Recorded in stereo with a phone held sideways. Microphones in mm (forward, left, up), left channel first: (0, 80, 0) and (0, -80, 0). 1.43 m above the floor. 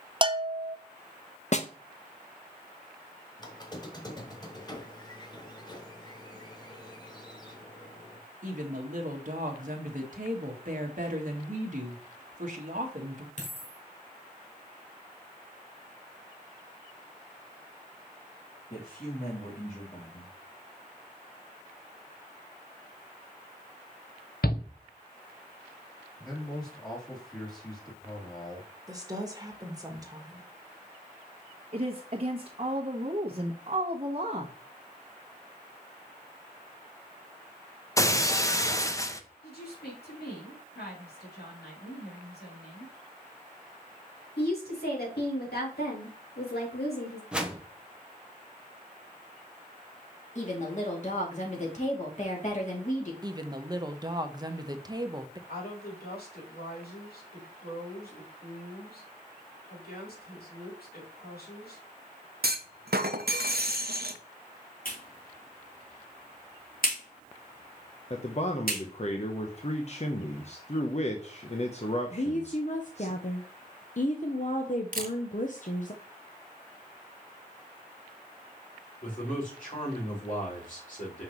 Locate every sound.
0.2 s a bell: 30° right (ahead or behind), 0.6 m
1.5 s a snare drum: 45° left (ahead or behind), 0.7 m
3.4 s a squeak: 25° left (ahead or behind), 1.3 m
8.4 s a woman speaking: 55° right (ahead or behind), 1.5 m
13.4 s a dropped coin: 50° left (ahead or behind), 2 m
18.7 s a man speaking: 55° left (ahead or behind), 3 m
24.4 s a shout: 70° left (ahead or behind), 1.0 m
26.2 s a man speaking: 25° left (ahead or behind), 2.5 m
28.9 s a woman speaking: 25° right (ahead or behind), 1.8 m
31.7 s a woman speaking: 40° right (ahead or behind), 1.4 m
38.0 s breaking glass: 20° left (ahead or behind), 0.6 m
39.4 s a woman speaking: 80° left, 3 m
44.4 s a woman speaking: 90° left, 3 m
47.3 s a whoosh: 5° right (ahead or behind), 1.1 m
50.4 s a woman speaking: 50° left (ahead or behind), 2.5 m
53.2 s a woman speaking: 25° right (ahead or behind), 0.9 m
55.5 s a woman speaking: 80° left, 4.5 m
62.4 s a clunk: 80° right, 0.7 m
64.8 s a clap: 65° left (ahead or behind), 3.5 m
68.1 s a man speaking: 45° left (ahead or behind), 0.8 m
72.1 s a woman speaking: 55° left (ahead or behind), 0.7 m
74.9 s a camera shutter: 60° right (ahead or behind), 2.5 m
79.0 s a man speaking: 55° left (ahead or behind), 3.5 m